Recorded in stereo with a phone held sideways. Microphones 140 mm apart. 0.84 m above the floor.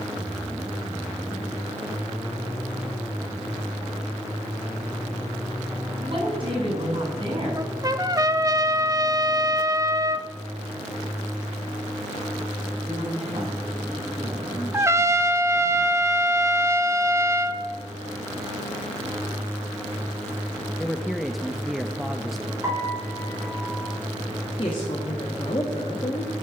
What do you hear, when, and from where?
6.0 s a woman speaking: 40° right (ahead or behind), 6 m
7.6 s a trumpet: 30° right (ahead or behind), 0.8 m
12.9 s a man speaking: 45° right (ahead or behind), 2.5 m
14.7 s a trumpet: 20° right (ahead or behind), 0.6 m
20.8 s a man speaking: centre (ahead or behind), 0.6 m
22.6 s a piano: 20° right (ahead or behind), 4.5 m
24.6 s a woman speaking: 40° left (ahead or behind), 1.7 m